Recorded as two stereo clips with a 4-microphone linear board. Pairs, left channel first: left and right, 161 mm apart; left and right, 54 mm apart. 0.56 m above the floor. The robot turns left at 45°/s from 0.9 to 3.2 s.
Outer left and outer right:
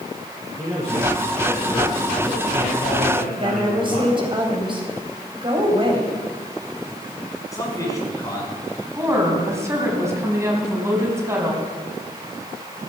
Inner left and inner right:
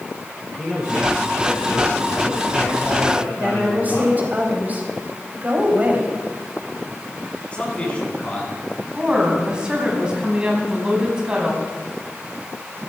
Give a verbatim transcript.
Then I will say to others, go away. Some people were caught. Horror! A servant was coming up with a loaded scuttle.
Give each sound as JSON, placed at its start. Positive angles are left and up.
{"t": 0.6, "sound": "a man speaking", "azimuth_deg": -150, "distance_m": 8.0}
{"t": 3.4, "sound": "a woman speaking", "side_deg": -30, "distance_m": 3.5}
{"t": 7.5, "sound": "a man speaking", "side_deg": 20, "distance_m": 5.0}
{"t": 9.0, "sound": "a woman speaking", "side_deg": -20, "distance_m": 3.5}